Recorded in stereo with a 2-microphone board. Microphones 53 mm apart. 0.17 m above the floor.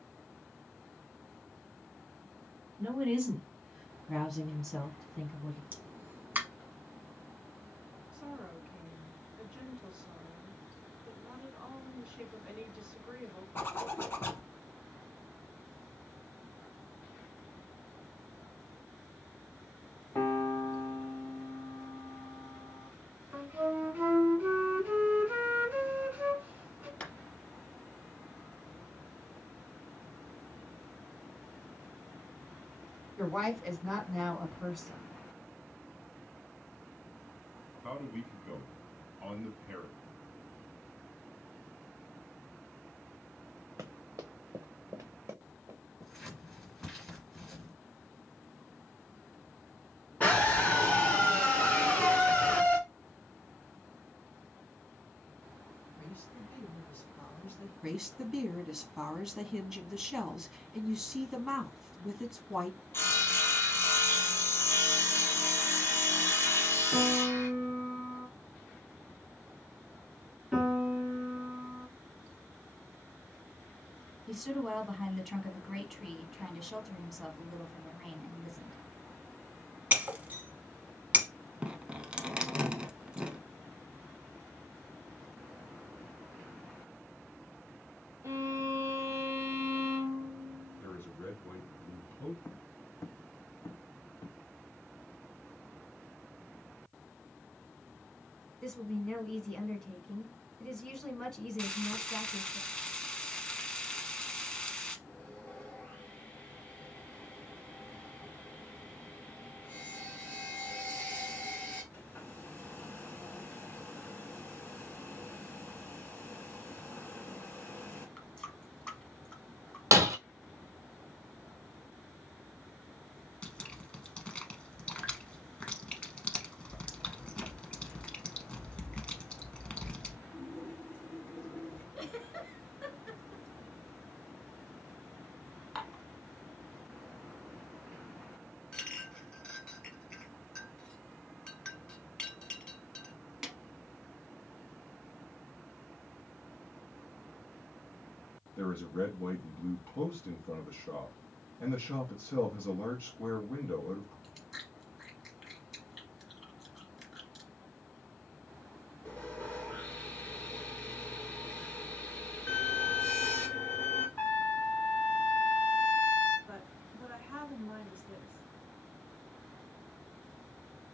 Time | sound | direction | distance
2.8 | a woman speaking | 30° right (ahead or behind) | 1.3 m
5.7 | a pop | 35° right (ahead or behind) | 0.8 m
8.1 | a woman speaking | 20° right (ahead or behind) | 1.9 m
13.6 | a zipper | 45° left (ahead or behind) | 0.9 m
20.1 | a piano | 40° left (ahead or behind) | 0.8 m
23.3 | a flute | 35° right (ahead or behind) | 0.9 m
27.0 | a clap | 25° left (ahead or behind) | 0.9 m
33.2 | a woman speaking | 5° left (ahead or behind) | 1.4 m
37.7 | a man speaking | 10° right (ahead or behind) | 1.0 m
43.8 | running footsteps | 75° right (ahead or behind) | 0.9 m
46.0 | scissors | 10° left (ahead or behind) | 1.6 m
50.2 | a scream | 25° left (ahead or behind) | 2 m
56.0 | a woman speaking | 35° left (ahead or behind) | 2.5 m
57.8 | a woman speaking | 10° right (ahead or behind) | 1.0 m
62.9 | sawing | 45° left (ahead or behind) | 1.0 m
66.9 | a piano | 10° right (ahead or behind) | 1.8 m
70.5 | a piano | 10° right (ahead or behind) | 1.6 m
74.3 | a woman speaking | centre (ahead or behind) | 1.0 m
79.9 | breaking glass | 30° right (ahead or behind) | 0.9 m
81.6 | dripping | 20° right (ahead or behind) | 0.6 m
88.2 | a violin | 65° right (ahead or behind) | 0.8 m
90.8 | a man speaking | 35° left (ahead or behind) | 2 m
92.5 | footsteps | 35° left (ahead or behind) | 0.5 m
98.6 | a woman speaking | 10° left (ahead or behind) | 1.2 m
101.6 | frying | 20° left (ahead or behind) | 0.7 m
105.1 | sawing | 30° left (ahead or behind) | 1.4 m
111.9 | a hair dryer | 35° left (ahead or behind) | 1.9 m
118.2 | a running tap | 15° left (ahead or behind) | 0.9 m
119.9 | breaking glass | 65° right (ahead or behind) | 0.8 m
123.4 | dripping | 20° left (ahead or behind) | 0.7 m
130.3 | a splash | 40° left (ahead or behind) | 1.2 m
131.9 | a giggle | 10° left (ahead or behind) | 1.4 m
135.8 | dishes clattering | 5° left (ahead or behind) | 1.0 m
138.7 | a clink | 15° left (ahead or behind) | 0.8 m
143.4 | a snare drum | 10° right (ahead or behind) | 0.9 m
148.6 | a man speaking | 40° left (ahead or behind) | 1.2 m
154.2 | chewing | 5° right (ahead or behind) | 1.3 m
159.1 | sawing | 25° left (ahead or behind) | 1.9 m
162.5 | a violin | 40° left (ahead or behind) | 2 m
164.2 | a trumpet | 30° left (ahead or behind) | 1.3 m
166.5 | a woman speaking | 30° right (ahead or behind) | 1.6 m